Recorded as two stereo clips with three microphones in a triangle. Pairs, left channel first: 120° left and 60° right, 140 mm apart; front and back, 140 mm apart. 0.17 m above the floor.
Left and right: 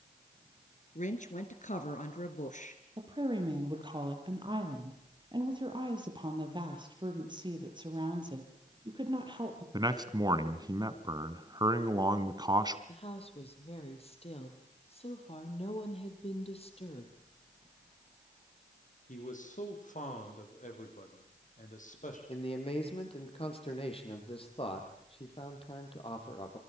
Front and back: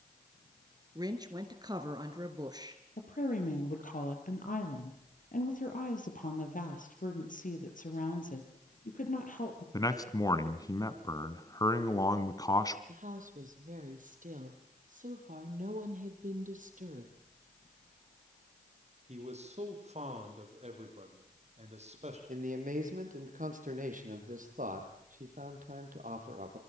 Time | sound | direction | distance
0.9 | a woman speaking | 120° left | 2 m
3.0 | a woman speaking | 5° right | 5 m
9.7 | a man speaking | 35° right | 1.7 m
12.9 | a woman speaking | 165° left | 4.5 m
19.1 | a man speaking | 145° left | 6.5 m
22.3 | a man speaking | 165° left | 5.5 m